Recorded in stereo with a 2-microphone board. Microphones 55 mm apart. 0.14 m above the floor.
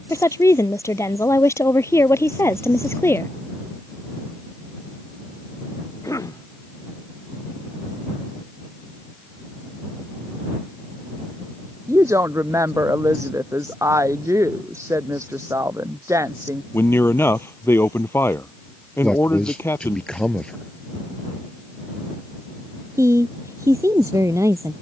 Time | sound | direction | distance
0.1 | a woman speaking | 70° left (ahead or behind) | ?
6.0 | a cough | 85° left | ?
11.9 | a woman speaking | 70° right (ahead or behind) | ?
16.7 | a man speaking | 50° left (ahead or behind) | ?
19.0 | a man speaking | 15° left (ahead or behind) | ?
23.0 | a woman speaking | 70° right (ahead or behind) | ?